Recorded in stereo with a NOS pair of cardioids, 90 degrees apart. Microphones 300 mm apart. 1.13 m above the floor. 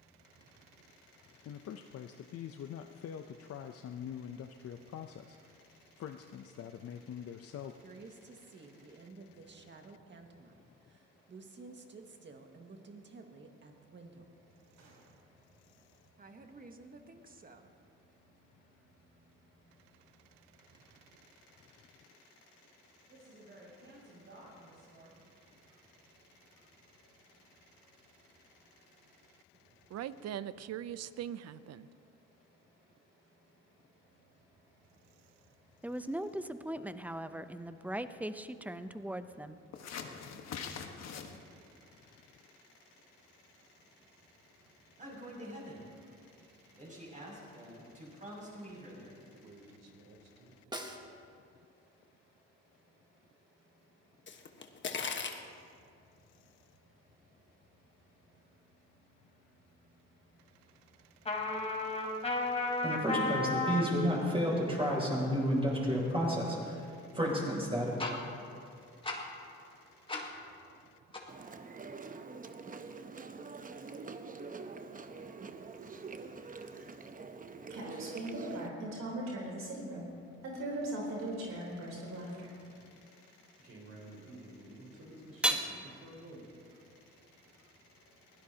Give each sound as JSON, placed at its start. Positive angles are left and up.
{"t": 1.4, "sound": "a man speaking", "azimuth_deg": 55, "distance_m": 0.6}
{"t": 7.8, "sound": "a woman speaking", "azimuth_deg": -40, "distance_m": 1.8}
{"t": 14.8, "sound": "a gunshot", "azimuth_deg": -70, "distance_m": 4.0}
{"t": 16.2, "sound": "a woman speaking", "azimuth_deg": -30, "distance_m": 1.4}
{"t": 23.1, "sound": "a woman speaking", "azimuth_deg": -45, "distance_m": 6.5}
{"t": 29.9, "sound": "a woman speaking", "azimuth_deg": -65, "distance_m": 0.6}
{"t": 35.8, "sound": "a woman speaking", "azimuth_deg": -5, "distance_m": 0.6}
{"t": 39.7, "sound": "scissors", "azimuth_deg": 70, "distance_m": 1.4}
{"t": 45.0, "sound": "a man speaking", "azimuth_deg": -30, "distance_m": 6.5}
{"t": 49.2, "sound": "a man speaking", "azimuth_deg": -65, "distance_m": 4.0}
{"t": 50.7, "sound": "a snare drum", "azimuth_deg": -15, "distance_m": 1.4}
{"t": 54.3, "sound": "a pop", "azimuth_deg": 45, "distance_m": 1.3}
{"t": 61.2, "sound": "a trumpet", "azimuth_deg": 25, "distance_m": 2.5}
{"t": 62.8, "sound": "a man speaking", "azimuth_deg": -20, "distance_m": 7.0}
{"t": 68.0, "sound": "ticking", "azimuth_deg": 20, "distance_m": 2.0}
{"t": 71.3, "sound": "chewing", "azimuth_deg": -30, "distance_m": 0.8}
{"t": 77.7, "sound": "a woman speaking", "azimuth_deg": -70, "distance_m": 4.0}
{"t": 83.6, "sound": "a man speaking", "azimuth_deg": -55, "distance_m": 5.0}
{"t": 85.4, "sound": "hammering", "azimuth_deg": -5, "distance_m": 1.3}